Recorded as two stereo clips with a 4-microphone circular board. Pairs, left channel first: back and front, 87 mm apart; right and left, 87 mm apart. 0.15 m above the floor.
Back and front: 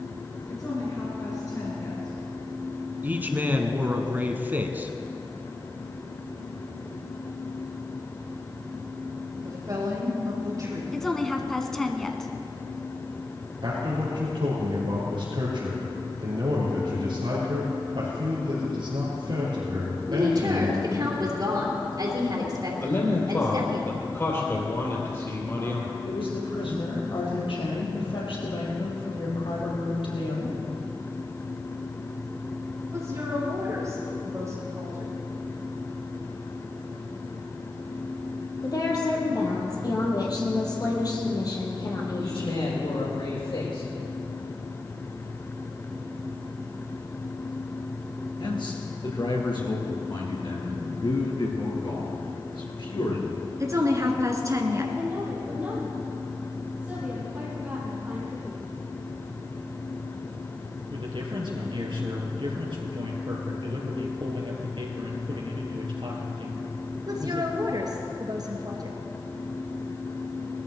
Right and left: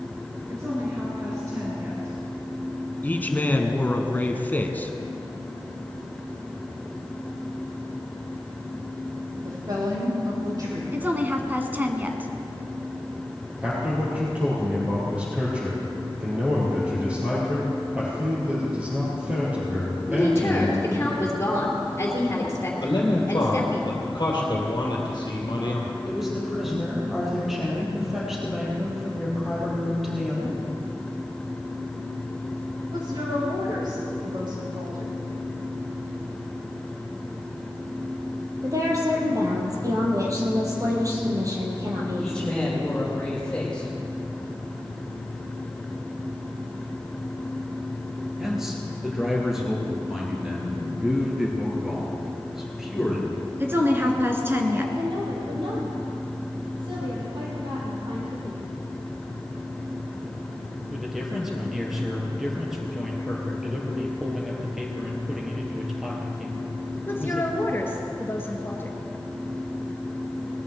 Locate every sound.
0.5 s a woman speaking: 140° left, 2.5 m
3.0 s a man speaking: 45° right, 1.1 m
9.4 s a woman speaking: 45° left, 5 m
10.9 s a woman speaking: 105° left, 1.1 m
13.6 s a man speaking: 20° left, 4 m
20.1 s a woman speaking: 30° right, 3 m
22.8 s a man speaking: 130° right, 3 m
26.1 s a woman speaking: 175° left, 4 m
32.9 s a woman speaking: 55° left, 6 m
38.6 s a woman speaking: 140° left, 3.5 m
42.2 s a man speaking: 165° right, 5.5 m
48.4 s a man speaking: 175° left, 3.5 m
53.6 s a woman speaking: 35° left, 1.4 m
55.0 s a woman speaking: 70° left, 4 m
60.9 s a man speaking: 5° left, 3 m
67.1 s a woman speaking: 30° right, 2.5 m